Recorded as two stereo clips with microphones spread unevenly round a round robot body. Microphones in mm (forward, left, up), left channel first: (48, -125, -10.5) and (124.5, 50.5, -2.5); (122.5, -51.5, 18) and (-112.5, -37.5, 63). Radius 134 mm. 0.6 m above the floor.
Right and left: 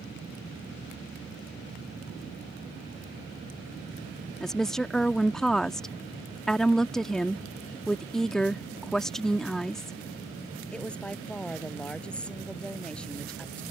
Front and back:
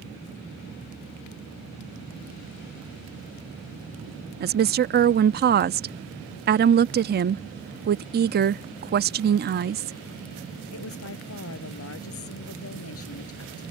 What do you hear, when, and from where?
4.4 s a woman speaking: 165° left
10.7 s a woman speaking: 30° right